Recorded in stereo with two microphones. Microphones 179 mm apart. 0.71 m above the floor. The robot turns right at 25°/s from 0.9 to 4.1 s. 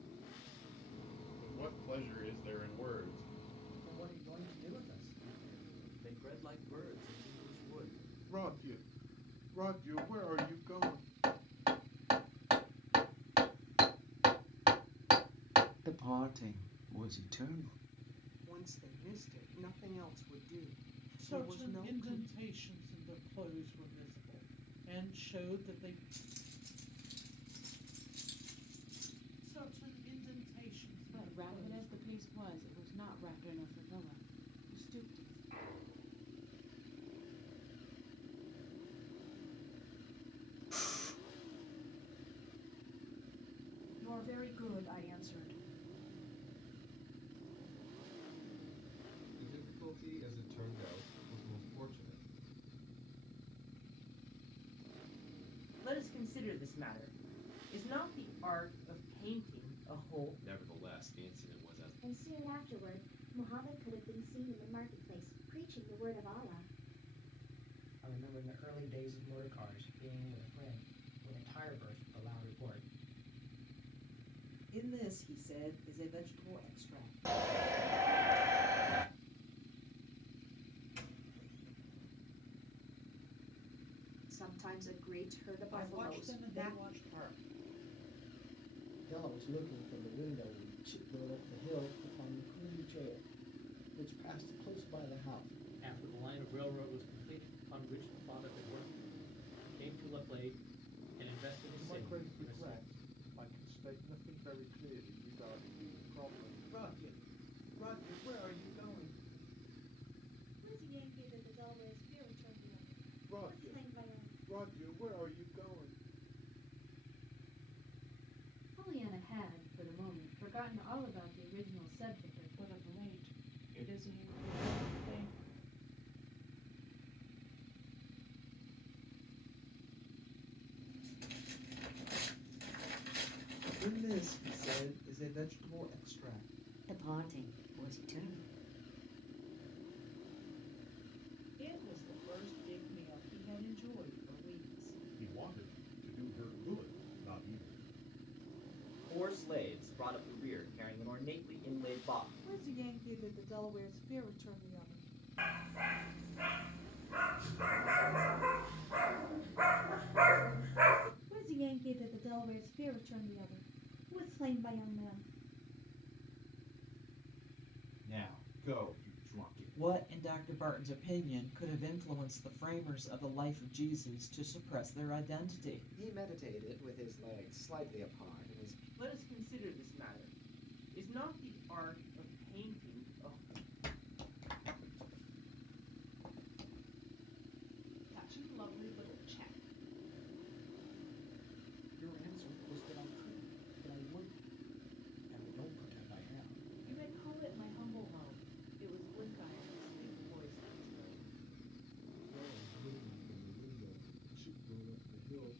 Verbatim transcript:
What pleasure is there in words? Well, what are you going to do with us? They bred like birds in English wood. Rotheu, Rotheu, where are you going? The parting was eternal. Once they missed it, nothing else would do. There was no indentations in their clothes were visible, and showed that they certain indentations. But rapid as the pace was, it was not rapid enough for Philip, who stooped to his You are very good, I answered. The difficulty, as it turned out, was most fortunate. Let us consider this matter. Is not the art of painting a whole? Nevertheless, the incident was as... And soon afterward, Muhammad could have been seen in the marketplace, preaching the word of Allah. I remember in the early days of motor cars, being with a friend, when a tire burst with a loud report. In this, he said, is a vegetable extract. Sometimes a great herd of buffaloes. I watched them and that... they watched her. Della was looking from the window when Chip rode up the hill upon the Cooley Trail, which passed close by the house. After the line of railroad was completed, upon which the father had worked, he came to Lechlade and invested his sin. To my great regret, I can state nothing very clearly regarding these problems. Rotheu, Rotheu, where are you going? Once again gave that the Delaware spear returned to them. Rotheu, Rotheu, where are you going? Pollyanna had, for the moment, forgotten all about the original subject of... But of late, it is a recurring thing. In this, he said, is a vegetable extract. The parting was eternal. It was the first big meal he had enjoyed for weeks. He wanted to do her good, not evil. Four slaves brought up the rear, carrying an ornately inlaid box. Where's the Yankee that the Delaware spear returned the other? Where's the Yankee that the Delaware spear returned the other? Who was slain by young men? Now, go, you drunken. What, in Doctor Barton's opinion, could have influenced the framers of the life of Jesus to suppress their identity? He meditated with his legs slightly apart and his... Let us consider this matter. Is not the art of painting a... Such a lovely little chap. Your answer was that I couldn't, that I wouldn't. And I don't pretend I have. You may call it my humble home. It was Blenkiron's thick voice that spoke. Della was looking from the window when Chip rode up the hill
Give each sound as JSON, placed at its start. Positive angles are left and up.
{"t": 1.4, "sound": "a man speaking", "azimuth_deg": 80, "distance_m": 0.8}
{"t": 3.9, "sound": "a man speaking", "side_deg": -60, "distance_m": 1.5}
{"t": 6.0, "sound": "a man speaking", "side_deg": 0, "distance_m": 1.1}
{"t": 8.3, "sound": "a man speaking", "side_deg": -15, "distance_m": 0.7}
{"t": 10.0, "sound": "hammering", "side_deg": -35, "distance_m": 1.7}
{"t": 15.8, "sound": "a woman speaking", "side_deg": -25, "distance_m": 0.5}
{"t": 18.5, "sound": "a woman speaking", "side_deg": -15, "distance_m": 0.7}
{"t": 21.2, "sound": "a man speaking", "side_deg": -35, "distance_m": 0.8}
{"t": 26.1, "sound": "keys jangling", "side_deg": -55, "distance_m": 0.9}
{"t": 29.4, "sound": "a man speaking", "side_deg": -10, "distance_m": 1.9}
{"t": 31.1, "sound": "a woman speaking", "side_deg": -20, "distance_m": 0.6}
{"t": 35.5, "sound": "a clunk", "side_deg": -50, "distance_m": 1.7}
{"t": 40.7, "sound": "breathing", "side_deg": 0, "distance_m": 0.5}
{"t": 44.0, "sound": "a woman speaking", "side_deg": 25, "distance_m": 1.1}
{"t": 49.4, "sound": "a man speaking", "side_deg": -30, "distance_m": 2.0}
{"t": 55.8, "sound": "a man speaking", "side_deg": 20, "distance_m": 0.9}
{"t": 60.4, "sound": "a man speaking", "side_deg": -5, "distance_m": 1.3}
{"t": 62.0, "sound": "a woman speaking", "side_deg": -20, "distance_m": 1.6}
{"t": 68.0, "sound": "a man speaking", "side_deg": -25, "distance_m": 2.0}
{"t": 74.7, "sound": "a woman speaking", "side_deg": -30, "distance_m": 1.3}
{"t": 77.2, "sound": "a shout", "side_deg": -15, "distance_m": 0.5}
{"t": 81.0, "sound": "a doorbell", "side_deg": -40, "distance_m": 1.1}
{"t": 84.3, "sound": "a woman speaking", "side_deg": -20, "distance_m": 1.4}
{"t": 85.7, "sound": "a man speaking", "side_deg": -45, "distance_m": 0.8}
{"t": 89.1, "sound": "a man speaking", "side_deg": 25, "distance_m": 0.9}
{"t": 95.8, "sound": "a man speaking", "side_deg": -15, "distance_m": 1.4}
{"t": 101.8, "sound": "a man speaking", "side_deg": -30, "distance_m": 0.8}
{"t": 106.7, "sound": "a man speaking", "side_deg": 15, "distance_m": 1.0}
{"t": 110.6, "sound": "a woman speaking", "side_deg": -60, "distance_m": 1.4}
{"t": 113.3, "sound": "a man speaking", "side_deg": -20, "distance_m": 1.6}
{"t": 118.8, "sound": "a woman speaking", "side_deg": -20, "distance_m": 0.9}
{"t": 122.6, "sound": "a woman speaking", "side_deg": 0, "distance_m": 1.7}
{"t": 124.3, "sound": "a whoosh", "side_deg": 0, "distance_m": 0.8}
{"t": 130.8, "sound": "tearing paper", "side_deg": -55, "distance_m": 0.9}
{"t": 133.8, "sound": "a woman speaking", "side_deg": -35, "distance_m": 2.0}
{"t": 136.9, "sound": "a woman speaking", "side_deg": -35, "distance_m": 0.7}
{"t": 141.6, "sound": "a woman speaking", "side_deg": 35, "distance_m": 0.8}
{"t": 145.2, "sound": "a man speaking", "side_deg": -60, "distance_m": 0.9}
{"t": 149.1, "sound": "a man speaking", "side_deg": 15, "distance_m": 0.9}
{"t": 152.4, "sound": "a woman speaking", "side_deg": 20, "distance_m": 0.7}
{"t": 155.4, "sound": "a dog barking", "side_deg": -15, "distance_m": 0.7}
{"t": 161.3, "sound": "a woman speaking", "side_deg": -30, "distance_m": 0.8}
{"t": 168.0, "sound": "a man speaking", "side_deg": -35, "distance_m": 2.0}
{"t": 169.8, "sound": "a woman speaking", "side_deg": 40, "distance_m": 0.8}
{"t": 176.0, "sound": "a man speaking", "side_deg": 0, "distance_m": 0.7}
{"t": 179.0, "sound": "a man speaking", "side_deg": -25, "distance_m": 1.2}
{"t": 183.5, "sound": "footsteps", "side_deg": 15, "distance_m": 1.4}
{"t": 188.1, "sound": "a woman speaking", "side_deg": -30, "distance_m": 1.0}
{"t": 192.0, "sound": "a man speaking", "side_deg": 30, "distance_m": 0.8}
{"t": 196.8, "sound": "a woman speaking", "side_deg": -40, "distance_m": 1.3}
{"t": 202.3, "sound": "a man speaking", "side_deg": -25, "distance_m": 2.0}